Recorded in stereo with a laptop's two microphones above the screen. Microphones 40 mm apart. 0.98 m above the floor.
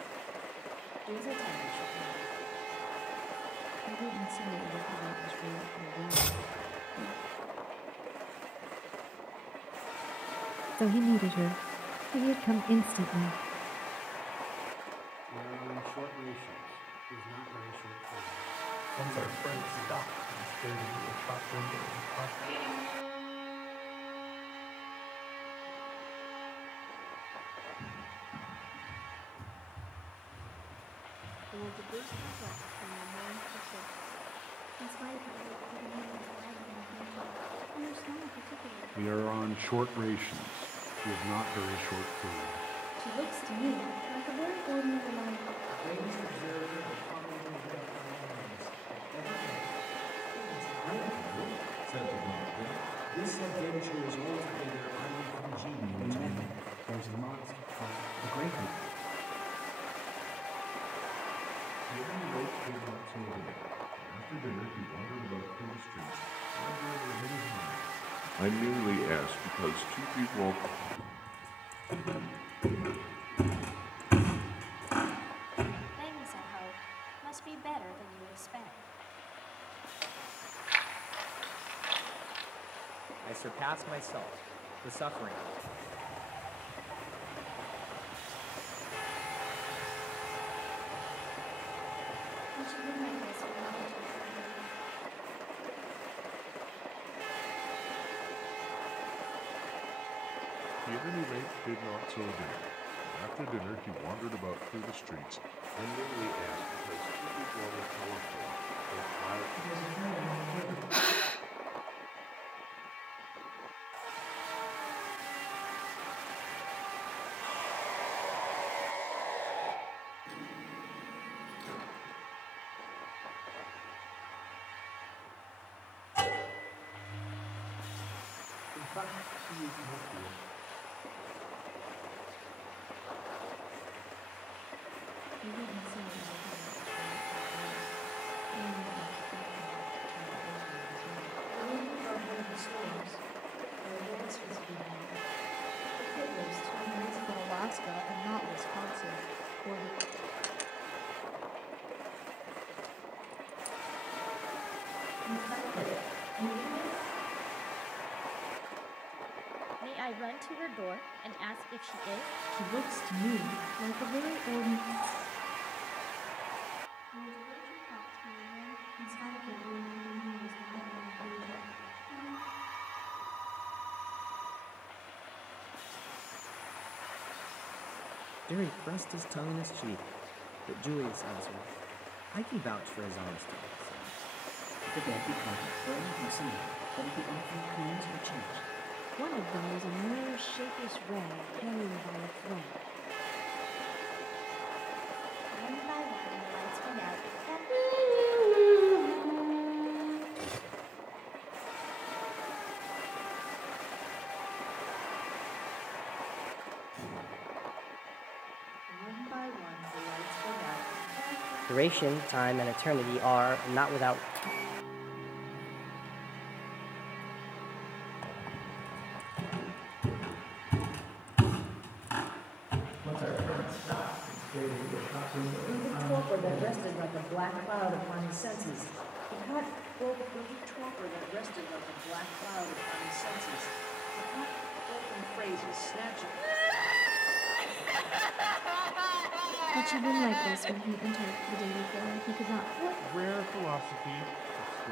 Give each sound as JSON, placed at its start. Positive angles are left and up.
{"t": 1.1, "sound": "a woman speaking", "side_deg": -50, "distance_m": 1.4}
{"t": 3.9, "sound": "a woman speaking", "side_deg": -10, "distance_m": 1.7}
{"t": 6.1, "sound": "chopping", "side_deg": 30, "distance_m": 1.7}
{"t": 10.8, "sound": "a woman speaking", "side_deg": 45, "distance_m": 0.5}
{"t": 15.3, "sound": "a man speaking", "side_deg": 50, "distance_m": 2.5}
{"t": 19.0, "sound": "a man speaking", "side_deg": 85, "distance_m": 3.5}
{"t": 22.4, "sound": "a violin", "side_deg": -5, "distance_m": 3.5}
{"t": 27.8, "sound": "a cupboard door", "side_deg": 5, "distance_m": 6.0}
{"t": 31.5, "sound": "a woman speaking", "side_deg": -50, "distance_m": 1.1}
{"t": 34.8, "sound": "a woman speaking", "side_deg": -40, "distance_m": 1.7}
{"t": 39.0, "sound": "a man speaking", "side_deg": -40, "distance_m": 0.7}
{"t": 43.0, "sound": "a woman speaking", "side_deg": 10, "distance_m": 2.5}
{"t": 45.7, "sound": "a woman speaking", "side_deg": 80, "distance_m": 8.0}
{"t": 50.8, "sound": "a man speaking", "side_deg": 80, "distance_m": 8.0}
{"t": 56.0, "sound": "a man speaking", "side_deg": 70, "distance_m": 1.6}
{"t": 61.9, "sound": "a man speaking", "side_deg": 60, "distance_m": 7.5}
{"t": 68.4, "sound": "a man speaking", "side_deg": 45, "distance_m": 0.9}
{"t": 70.6, "sound": "a squeak", "side_deg": 75, "distance_m": 5.0}
{"t": 76.0, "sound": "a woman speaking", "side_deg": 0, "distance_m": 3.0}
{"t": 80.0, "sound": "chewing", "side_deg": -35, "distance_m": 1.7}
{"t": 83.3, "sound": "a man speaking", "side_deg": -60, "distance_m": 0.9}
{"t": 85.6, "sound": "a bird", "side_deg": 85, "distance_m": 4.0}
{"t": 92.5, "sound": "a woman speaking", "side_deg": -5, "distance_m": 5.0}
{"t": 100.9, "sound": "a man speaking", "side_deg": 20, "distance_m": 0.6}
{"t": 105.8, "sound": "a man speaking", "side_deg": 5, "distance_m": 2.0}
{"t": 109.6, "sound": "a woman speaking", "side_deg": -5, "distance_m": 10.0}
{"t": 110.9, "sound": "breathing", "side_deg": 35, "distance_m": 0.7}
{"t": 117.4, "sound": "sawing", "side_deg": 45, "distance_m": 3.5}
{"t": 120.2, "sound": "a drawer", "side_deg": 5, "distance_m": 7.0}
{"t": 126.2, "sound": "a bell", "side_deg": 80, "distance_m": 5.0}
{"t": 128.8, "sound": "a man speaking", "side_deg": 70, "distance_m": 2.5}
{"t": 135.4, "sound": "a woman speaking", "side_deg": -35, "distance_m": 1.0}
{"t": 141.5, "sound": "a woman speaking", "side_deg": -15, "distance_m": 4.0}
{"t": 147.3, "sound": "a woman speaking", "side_deg": -15, "distance_m": 1.4}
{"t": 150.0, "sound": "crushing", "side_deg": -50, "distance_m": 1.2}
{"t": 155.3, "sound": "a woman speaking", "side_deg": -40, "distance_m": 5.5}
{"t": 159.8, "sound": "a woman speaking", "side_deg": -10, "distance_m": 0.7}
{"t": 162.5, "sound": "a woman speaking", "side_deg": 10, "distance_m": 1.4}
{"t": 164.9, "sound": "a squeak", "side_deg": -45, "distance_m": 4.5}
{"t": 167.1, "sound": "a woman speaking", "side_deg": 90, "distance_m": 5.5}
{"t": 169.0, "sound": "a woman speaking", "side_deg": 30, "distance_m": 8.0}
{"t": 172.3, "sound": "a phone ringing", "side_deg": 10, "distance_m": 6.0}
{"t": 178.5, "sound": "a man speaking", "side_deg": 55, "distance_m": 0.6}
{"t": 184.9, "sound": "a man speaking", "side_deg": 50, "distance_m": 1.5}
{"t": 189.2, "sound": "a woman speaking", "side_deg": 30, "distance_m": 0.7}
{"t": 195.5, "sound": "a woman speaking", "side_deg": -70, "distance_m": 2.0}
{"t": 197.7, "sound": "singing", "side_deg": -50, "distance_m": 3.0}
{"t": 200.3, "sound": "cutlery clinking", "side_deg": 25, "distance_m": 1.2}
{"t": 206.9, "sound": "a camera shutter", "side_deg": 10, "distance_m": 9.0}
{"t": 208.9, "sound": "a woman speaking", "side_deg": -65, "distance_m": 2.0}
{"t": 211.7, "sound": "a man speaking", "side_deg": 55, "distance_m": 0.5}
{"t": 214.3, "sound": "a microwave", "side_deg": 45, "distance_m": 0.8}
{"t": 218.2, "sound": "a squeak", "side_deg": 70, "distance_m": 4.5}
{"t": 223.0, "sound": "a man speaking", "side_deg": 0, "distance_m": 9.5}
{"t": 225.7, "sound": "a woman speaking", "side_deg": 70, "distance_m": 4.0}
{"t": 230.3, "sound": "a woman speaking", "side_deg": 20, "distance_m": 2.0}
{"t": 236.4, "sound": "crying", "side_deg": -35, "distance_m": 1.0}
{"t": 239.7, "sound": "a woman speaking", "side_deg": 0, "distance_m": 1.4}
{"t": 242.8, "sound": "a man speaking", "side_deg": -25, "distance_m": 1.0}